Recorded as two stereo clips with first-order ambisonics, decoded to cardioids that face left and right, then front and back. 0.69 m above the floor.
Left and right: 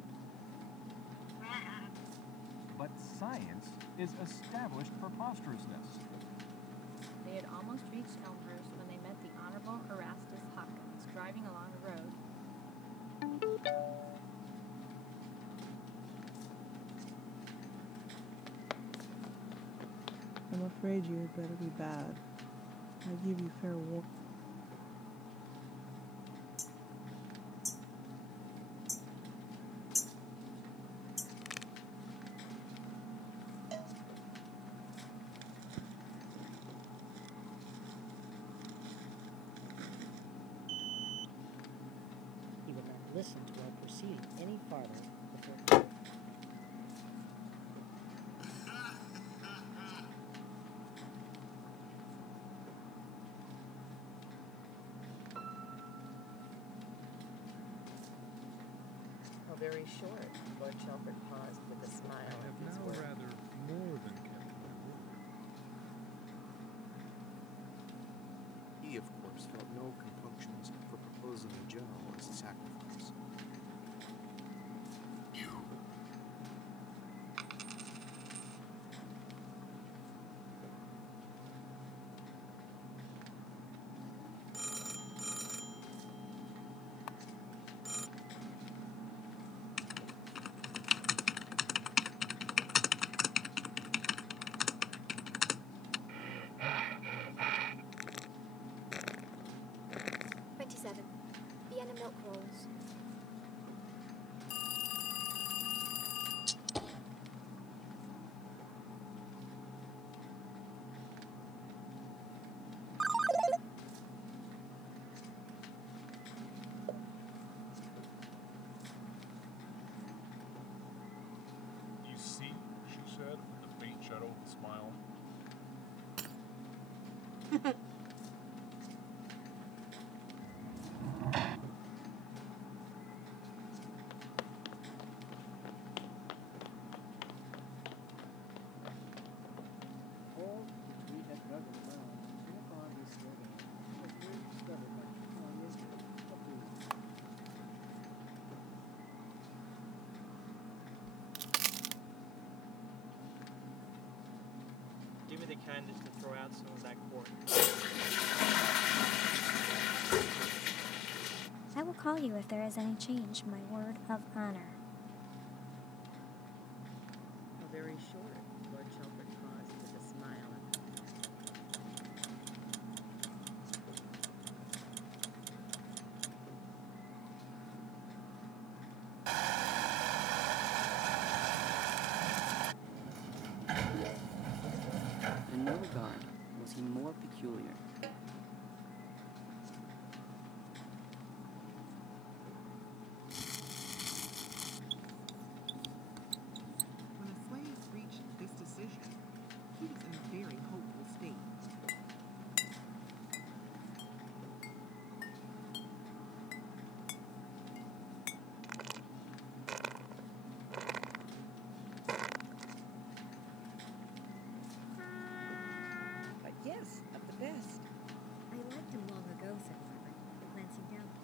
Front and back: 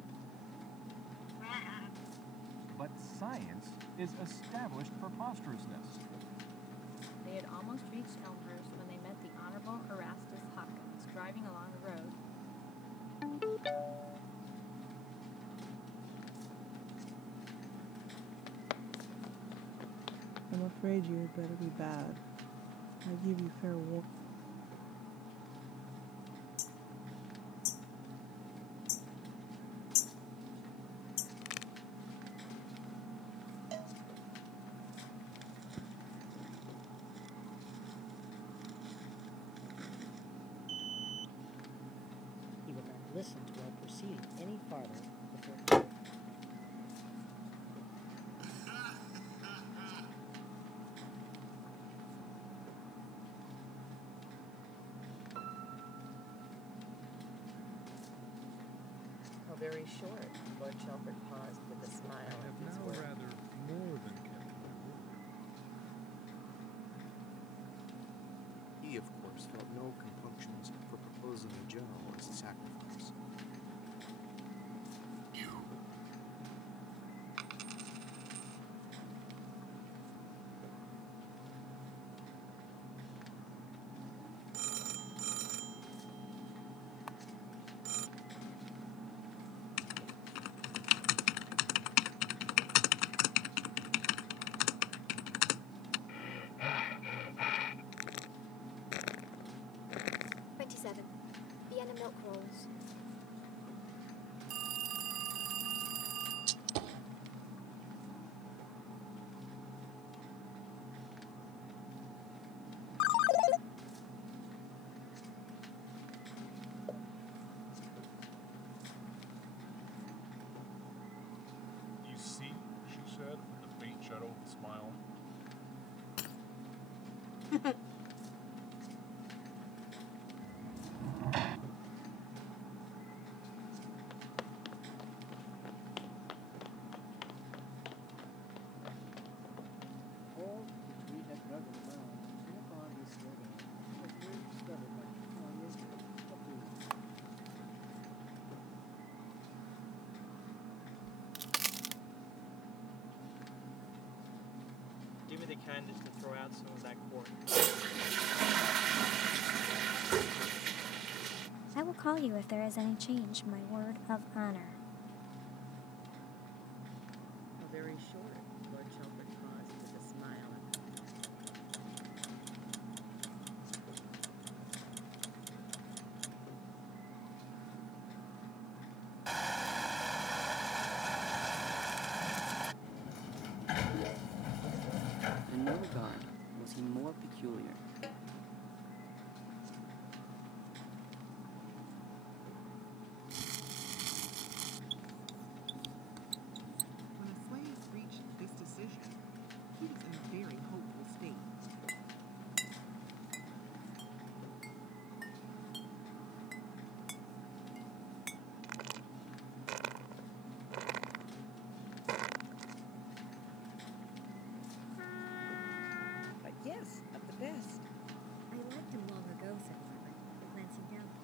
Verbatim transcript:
But science is established preposterousness. They had almost reached Elmhurst when they met the Honorable Erastus Hawkins driving along the road. I'm afraid you had better be bad. I give you fair warning. He would not listen to our proceeding any farther before. Very short. Lord Chelford paused with a smile. I have now word. rather more than kept my word. He, of course, felt no compunctions for proposing the general as a sacrifice. You. Vienna milk rolls. You see, she said, with a faint shadow of a smile. Do me the kindness to throw out some of that cork. I will call you if there is any change, my word of honor. Oh, very short. Lord Chelford paused with a smile. In no regard was he more peculiar. When a slave reached this decision, he was in a very hopeful state. Yes, of the best. I liked him long ago, said Margaret, glancing down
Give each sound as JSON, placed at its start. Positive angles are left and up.
{"t": 1.4, "sound": "a cat meowing", "azimuth_deg": 50}
{"t": 2.7, "sound": "a man speaking", "azimuth_deg": 120}
{"t": 7.2, "sound": "a woman speaking", "azimuth_deg": -55}
{"t": 13.2, "sound": "a ringtone", "azimuth_deg": 80}
{"t": 18.5, "sound": "footsteps", "azimuth_deg": 20}
{"t": 20.5, "sound": "a woman speaking", "azimuth_deg": -175}
{"t": 26.6, "sound": "hammering", "azimuth_deg": 5}
{"t": 31.4, "sound": "a crack", "azimuth_deg": 20}
{"t": 33.7, "sound": "a cowbell", "azimuth_deg": -150}
{"t": 35.4, "sound": "a drawer", "azimuth_deg": -105}
{"t": 40.7, "sound": "an alarm", "azimuth_deg": -125}
{"t": 42.7, "sound": "a man speaking", "azimuth_deg": -90}
{"t": 45.7, "sound": "a door slam", "azimuth_deg": 90}
{"t": 48.4, "sound": "laughter", "azimuth_deg": 150}
{"t": 55.4, "sound": "a piano", "azimuth_deg": -155}
{"t": 59.5, "sound": "a woman speaking", "azimuth_deg": 90}
{"t": 62.2, "sound": "a man speaking", "azimuth_deg": -135}
{"t": 68.8, "sound": "a man speaking", "azimuth_deg": 35}
{"t": 75.3, "sound": "whispering", "azimuth_deg": 155}
{"t": 77.4, "sound": "a dropped coin", "azimuth_deg": -145}
{"t": 84.5, "sound": "a phone ringing", "azimuth_deg": -175}
{"t": 87.1, "sound": "a camera shutter", "azimuth_deg": 90}
{"t": 89.8, "sound": "writing", "azimuth_deg": 25}
{"t": 96.1, "sound": "breathing", "azimuth_deg": -50}
{"t": 97.9, "sound": "a crack", "azimuth_deg": 20}
{"t": 100.6, "sound": "a woman speaking", "azimuth_deg": -10}
{"t": 104.5, "sound": "a phone ringing", "azimuth_deg": 130}
{"t": 106.5, "sound": "a gunshot", "azimuth_deg": 175}
{"t": 113.0, "sound": "a ringtone", "azimuth_deg": -10}
{"t": 116.9, "sound": "a pop", "azimuth_deg": -90}
{"t": 122.0, "sound": "a man speaking", "azimuth_deg": 95}
{"t": 126.2, "sound": "breaking glass", "azimuth_deg": -30}
{"t": 127.5, "sound": "a giggle", "azimuth_deg": -50}
{"t": 130.4, "sound": "a sliding door", "azimuth_deg": -140}
{"t": 134.1, "sound": "footsteps", "azimuth_deg": 75}
{"t": 140.2, "sound": "a man speaking", "azimuth_deg": 85}
{"t": 146.9, "sound": "a camera shutter", "azimuth_deg": -155}
{"t": 151.0, "sound": "a crack", "azimuth_deg": -115}
{"t": 155.3, "sound": "a man speaking", "azimuth_deg": -40}
{"t": 157.5, "sound": "a toilet flushing", "azimuth_deg": 130}
{"t": 161.8, "sound": "a woman speaking", "azimuth_deg": 25}
{"t": 167.6, "sound": "a woman speaking", "azimuth_deg": 160}
{"t": 170.7, "sound": "ticking", "azimuth_deg": -110}
{"t": 179.3, "sound": "crushing", "azimuth_deg": -100}
{"t": 182.8, "sound": "a sliding door", "azimuth_deg": -40}
{"t": 185.5, "sound": "a man speaking", "azimuth_deg": -155}
{"t": 188.0, "sound": "a snare drum", "azimuth_deg": -70}
{"t": 193.3, "sound": "crumpling", "azimuth_deg": 160}
{"t": 194.9, "sound": "a squeak", "azimuth_deg": -135}
{"t": 197.2, "sound": "a woman speaking", "azimuth_deg": -165}
{"t": 201.9, "sound": "a clink", "azimuth_deg": 100}
{"t": 208.6, "sound": "a crack", "azimuth_deg": -155}
{"t": 215.0, "sound": "a trumpet", "azimuth_deg": 20}
{"t": 216.4, "sound": "a woman speaking", "azimuth_deg": -60}
{"t": 218.5, "sound": "a woman speaking", "azimuth_deg": 145}